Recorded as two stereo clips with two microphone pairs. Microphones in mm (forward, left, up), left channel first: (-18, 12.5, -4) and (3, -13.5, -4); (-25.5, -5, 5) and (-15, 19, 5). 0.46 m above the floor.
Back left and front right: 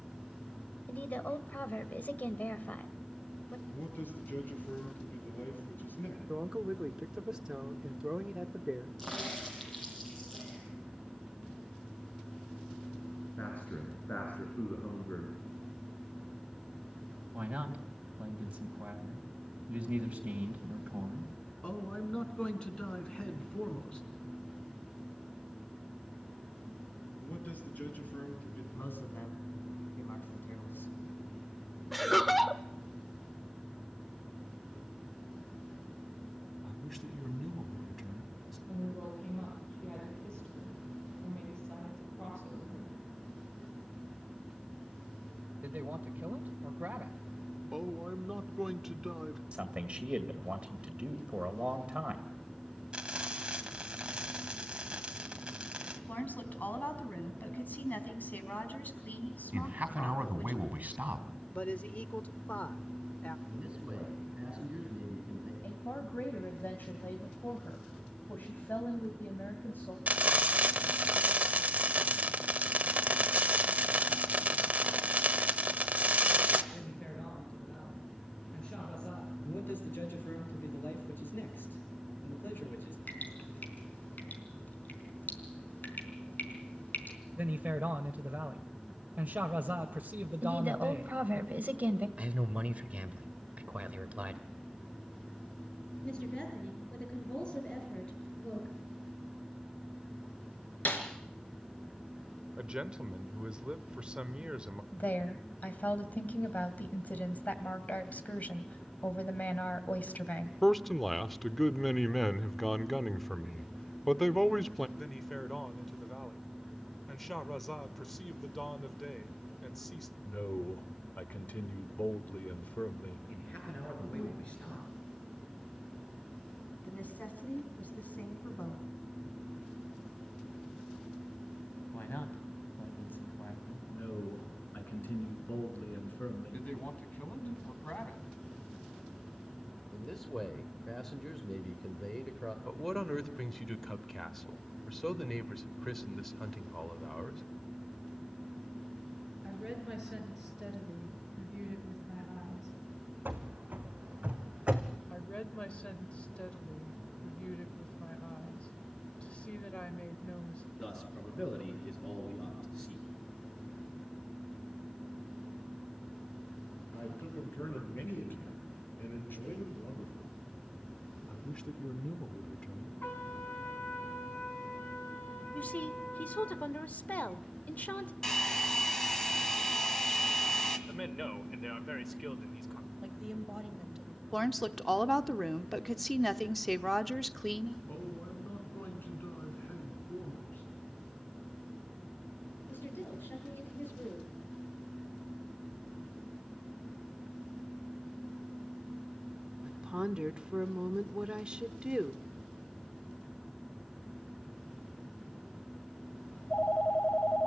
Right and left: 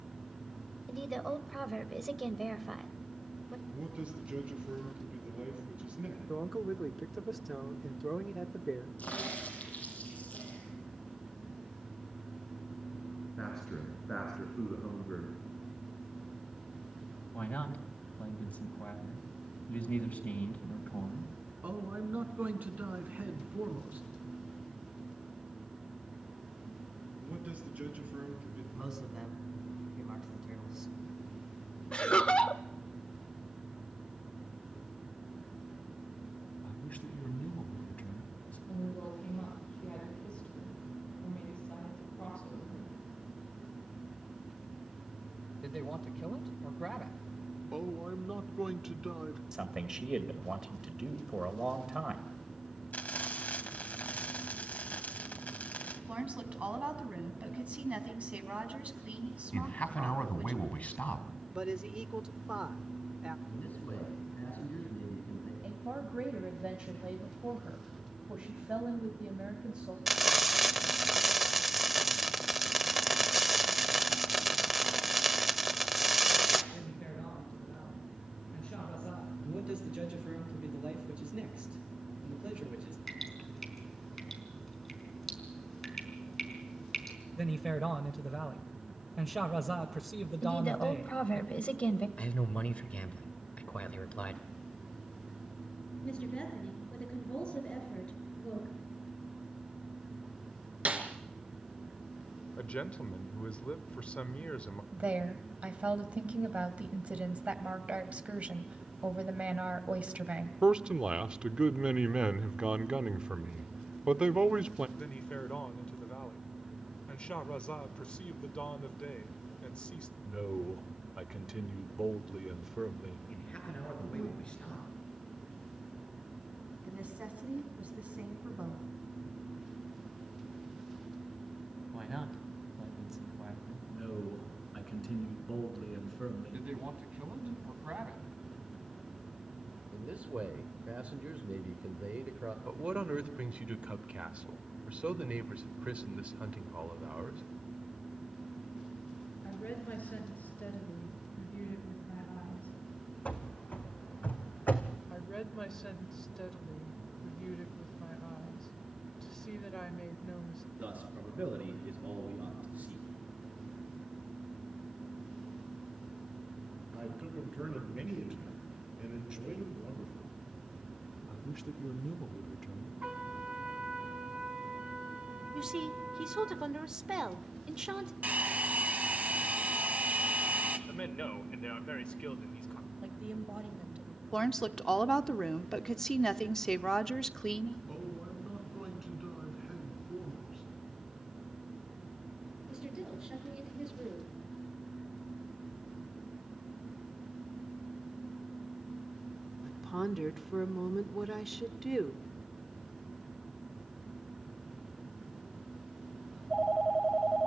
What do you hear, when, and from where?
0.9 s a woman speaking: 155° left, 1.8 m
3.7 s a man speaking: 110° left, 9.5 m
6.3 s a man speaking: 25° right, 0.8 m
9.0 s a crack: 145° right, 8 m
13.4 s a man speaking: 170° left, 5 m
17.3 s a man speaking: 105° right, 3 m
21.6 s a man speaking: 70° left, 3.5 m
27.2 s a man speaking: 95° left, 7 m
28.7 s a man speaking: 135° left, 4.5 m
31.9 s laughter: 140° right, 1.0 m
36.6 s a man speaking: 140° right, 3.5 m
38.7 s a woman speaking: 165° right, 9 m
45.6 s a man speaking: 20° right, 1.8 m
47.7 s a man speaking: 15° left, 1.2 m
49.5 s a man speaking: straight ahead, 2 m
52.9 s frying: 110° right, 2.5 m
56.1 s a woman speaking: 105° left, 4 m
59.5 s a man speaking: 85° right, 3.5 m
61.5 s a man speaking: 110° left, 1.2 m
63.5 s a man speaking: 105° right, 6 m
65.6 s a woman speaking: 120° left, 2.5 m
70.1 s frying: 15° right, 1.3 m
76.7 s a man speaking: 165° right, 7.5 m
79.4 s a man speaking: 115° left, 8 m
83.1 s dripping: 165° left, 4 m
87.4 s a man speaking: 15° right, 1.5 m
90.4 s a woman speaking: 75° right, 2.0 m
92.2 s a man speaking: 85° right, 1.5 m
96.0 s a woman speaking: 165° right, 7 m
100.8 s a snare drum: 100° left, 3.5 m
102.6 s a man speaking: 100° right, 1.3 m
104.9 s a woman speaking: 100° left, 2.5 m
110.6 s a man speaking: 50° left, 0.8 m
115.0 s a man speaking: 145° right, 1.2 m
120.2 s a man speaking: 130° left, 1.3 m
123.3 s a man speaking: 170° right, 6.5 m
126.8 s a woman speaking: 95° left, 5 m
131.9 s a man speaking: 145° left, 3.5 m
133.9 s a man speaking: 160° left, 4.5 m
136.5 s a man speaking: 90° left, 3.5 m
139.9 s a man speaking: 55° left, 1.4 m
142.7 s a man speaking: 50° left, 1.6 m
149.4 s a woman speaking: 135° right, 7 m
153.2 s running footsteps: 75° right, 2 m; by 155.0 s 115° right, 2.5 m
155.1 s a woman speaking: straight behind, 2 m
160.8 s a man speaking: 65° left, 6 m
166.9 s a man speaking: 125° left, 9 m
171.3 s a man speaking: 165° left, 1.0 m
173.0 s a trumpet: 110° left, 4.5 m
175.5 s a woman speaking: 125° left, 1.3 m
178.2 s a hair dryer: 55° left, 1.9 m
180.9 s a man speaking: 145° right, 1.6 m
183.0 s a woman speaking: 25° left, 3 m
184.3 s a woman speaking: 145° right, 0.8 m
187.9 s a man speaking: 150° left, 6.5 m
192.7 s a woman speaking: 130° left, 8.5 m
199.6 s a woman speaking: 15° right, 0.9 m
206.3 s a phone ringing: 160° left, 1.1 m